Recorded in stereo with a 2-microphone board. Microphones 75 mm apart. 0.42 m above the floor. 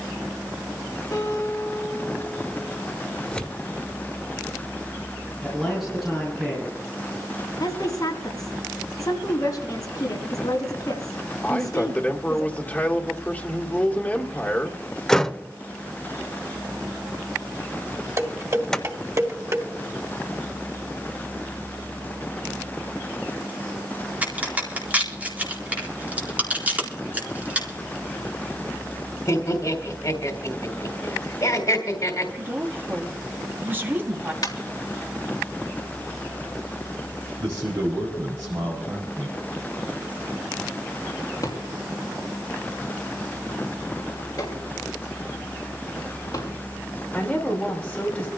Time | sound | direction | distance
1.1 | a guitar | 50° left (ahead or behind) | 8 m
3.2 | tearing paper | 15° left (ahead or behind) | 1.5 m
5.4 | a man speaking | centre (ahead or behind) | 8.5 m
7.6 | a woman speaking | 50° left (ahead or behind) | 7 m
11.4 | a man speaking | 20° left (ahead or behind) | 1.2 m
15.1 | a door slam | 10° left (ahead or behind) | 0.7 m
18.2 | dishes clattering | 45° right (ahead or behind) | 1.9 m
24.2 | a crack | 20° right (ahead or behind) | 4 m
29.3 | laughter | 50° left (ahead or behind) | 2 m
32.4 | a woman speaking | 30° right (ahead or behind) | 2.5 m
34.4 | a ringtone | 60° left (ahead or behind) | 3 m
37.4 | a man speaking | 35° right (ahead or behind) | 4.5 m
41.4 | a rattle | 50° left (ahead or behind) | 5 m
47.1 | a woman speaking | 20° left (ahead or behind) | 4.5 m